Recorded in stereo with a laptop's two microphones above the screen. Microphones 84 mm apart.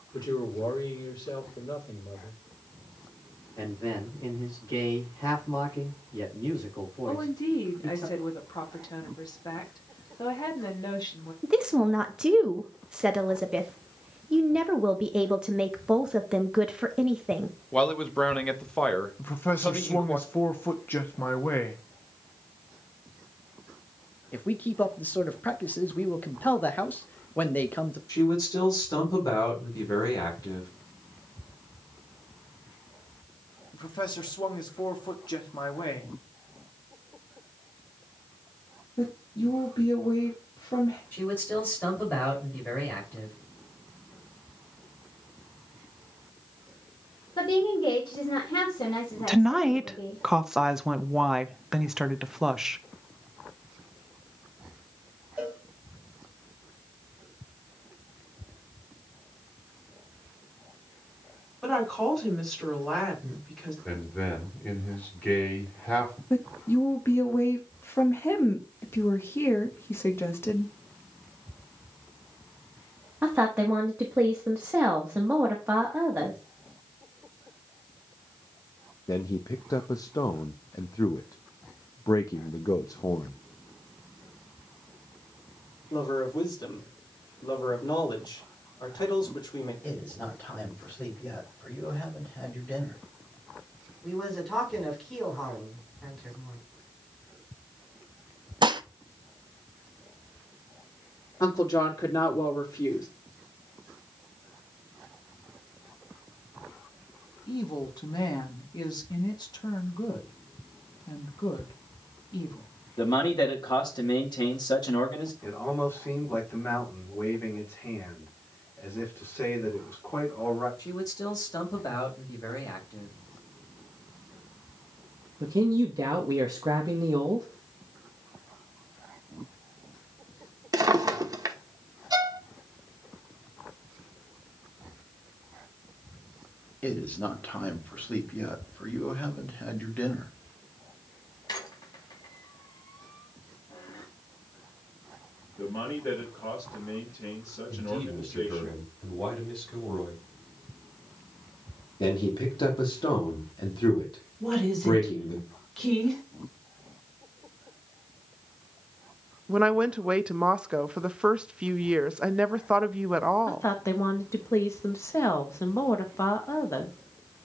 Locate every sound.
0.1 s a man speaking: 65° left (ahead or behind), 2.5 m
3.6 s a man speaking: 45° left (ahead or behind), 4.5 m
7.1 s a woman speaking: 55° left (ahead or behind), 1.5 m
11.4 s a woman speaking: 10° right (ahead or behind), 0.6 m
17.7 s a man speaking: 10° left (ahead or behind), 0.7 m
19.2 s a man speaking: 25° left (ahead or behind), 1.0 m
24.3 s a man speaking: 20° left (ahead or behind), 0.6 m
28.1 s a man speaking: 50° left (ahead or behind), 2.5 m
33.7 s a man speaking: 65° left (ahead or behind), 1.5 m
39.0 s a woman speaking: 70° left (ahead or behind), 2.5 m
41.1 s a man speaking: 25° left (ahead or behind), 4 m
47.4 s a woman speaking: 80° left, 2.5 m
49.3 s a woman speaking: 5° right (ahead or behind), 0.8 m
55.4 s a cowbell: 20° right (ahead or behind), 1.6 m
61.6 s a woman speaking: 5° left (ahead or behind), 3.5 m
63.9 s a man speaking: 20° left (ahead or behind), 4 m
66.3 s a woman speaking: 30° left (ahead or behind), 0.9 m
73.2 s a woman speaking: 20° right (ahead or behind), 1.1 m
79.1 s a man speaking: 45° left (ahead or behind), 0.5 m
85.9 s a man speaking: 70° left (ahead or behind), 3.5 m
89.8 s a man speaking: 25° left (ahead or behind), 5.5 m
94.0 s a man speaking: 5° left (ahead or behind), 3 m
98.6 s dishes clattering: 70° right (ahead or behind), 0.6 m
101.4 s a woman speaking: 50° left (ahead or behind), 3 m
107.5 s a woman speaking: 60° left (ahead or behind), 1.5 m
113.0 s a man speaking: 60° left (ahead or behind), 2.5 m
115.4 s a man speaking: 30° left (ahead or behind), 2.5 m
120.8 s a man speaking: 50° left (ahead or behind), 2 m
125.4 s a man speaking: 50° right (ahead or behind), 0.9 m
130.7 s a drawer: 50° right (ahead or behind), 1.0 m
132.1 s a violin: 55° right (ahead or behind), 0.9 m
136.8 s a man speaking: 20° left (ahead or behind), 1.3 m
141.5 s a squeak: 60° left (ahead or behind), 1.4 m
145.6 s a man speaking: 40° left (ahead or behind), 5.5 m
147.7 s a man speaking: 15° left (ahead or behind), 4 m
152.0 s a man speaking: 75° left (ahead or behind), 1.8 m
154.4 s a woman speaking: 5° left (ahead or behind), 3 m
159.5 s a woman speaking: 10° right (ahead or behind), 0.5 m
163.5 s a woman speaking: 35° left (ahead or behind), 0.7 m